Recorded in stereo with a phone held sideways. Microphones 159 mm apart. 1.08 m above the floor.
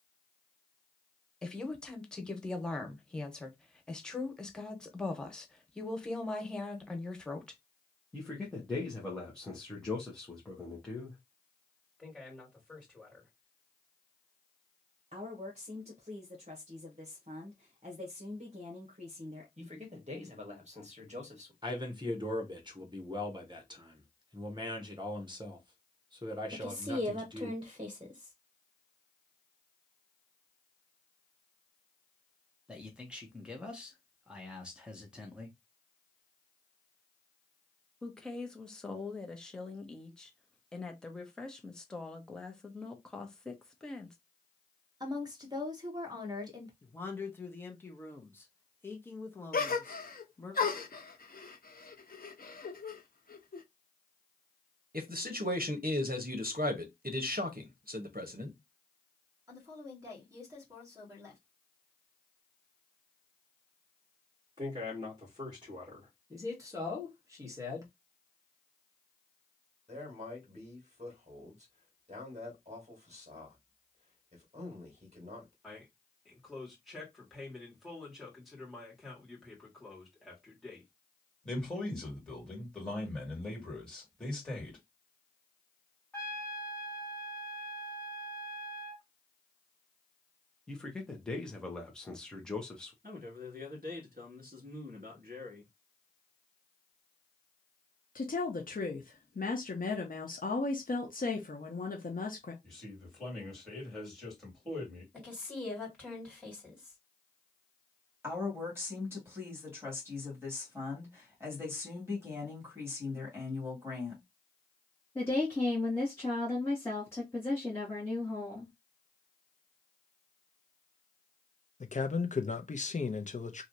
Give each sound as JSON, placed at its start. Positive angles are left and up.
{"t": 1.4, "sound": "a woman speaking", "side_deg": 5, "distance_m": 0.9}
{"t": 8.1, "sound": "a man speaking", "side_deg": 5, "distance_m": 1.1}
{"t": 12.0, "sound": "a man speaking", "side_deg": 5, "distance_m": 2.0}
{"t": 15.1, "sound": "a woman speaking", "side_deg": -45, "distance_m": 1.0}
{"t": 19.6, "sound": "a man speaking", "side_deg": -45, "distance_m": 1.4}
{"t": 21.6, "sound": "a man speaking", "side_deg": -30, "distance_m": 1.0}
{"t": 26.5, "sound": "a woman speaking", "side_deg": -35, "distance_m": 0.7}
{"t": 32.7, "sound": "a man speaking", "side_deg": -5, "distance_m": 0.8}
{"t": 38.0, "sound": "a woman speaking", "side_deg": 5, "distance_m": 0.8}
{"t": 45.0, "sound": "a woman speaking", "side_deg": -25, "distance_m": 1.0}
{"t": 46.8, "sound": "a man speaking", "side_deg": 15, "distance_m": 0.9}
{"t": 49.5, "sound": "a gasp", "side_deg": 65, "distance_m": 0.6}
{"t": 54.9, "sound": "a man speaking", "side_deg": -65, "distance_m": 0.9}
{"t": 59.5, "sound": "a woman speaking", "side_deg": -20, "distance_m": 1.8}
{"t": 64.6, "sound": "a man speaking", "side_deg": -25, "distance_m": 1.7}
{"t": 66.3, "sound": "a man speaking", "side_deg": -20, "distance_m": 1.5}
{"t": 69.9, "sound": "a man speaking", "side_deg": -45, "distance_m": 1.7}
{"t": 75.6, "sound": "a man speaking", "side_deg": 0, "distance_m": 1.9}
{"t": 81.4, "sound": "a man speaking", "side_deg": 5, "distance_m": 2.0}
{"t": 86.1, "sound": "a trumpet", "side_deg": 10, "distance_m": 2.0}
{"t": 90.7, "sound": "a man speaking", "side_deg": 5, "distance_m": 1.0}
{"t": 93.0, "sound": "a man speaking", "side_deg": -55, "distance_m": 1.7}
{"t": 98.2, "sound": "a woman speaking", "side_deg": 60, "distance_m": 0.7}
{"t": 102.6, "sound": "a man speaking", "side_deg": 5, "distance_m": 2.0}
{"t": 105.1, "sound": "a woman speaking", "side_deg": 10, "distance_m": 2.0}
{"t": 108.2, "sound": "a woman speaking", "side_deg": -15, "distance_m": 2.0}
{"t": 115.2, "sound": "a woman speaking", "side_deg": 15, "distance_m": 1.5}
{"t": 121.8, "sound": "a man speaking", "side_deg": 50, "distance_m": 0.6}